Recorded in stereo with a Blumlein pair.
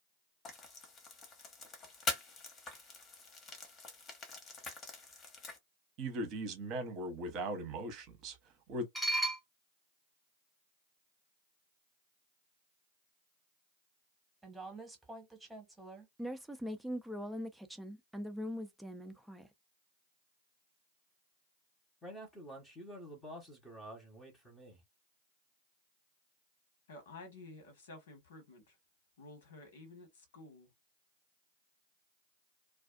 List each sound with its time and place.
0.5 s frying: 25° left, 1.0 m
6.0 s a man speaking: 35° right, 0.9 m
8.9 s dishes clattering: straight ahead, 1.1 m
14.4 s a woman speaking: 5° right, 1.2 m
16.2 s a woman speaking: 5° right, 0.6 m
22.0 s a man speaking: 15° left, 1.1 m
26.9 s a woman speaking: 60° left, 1.1 m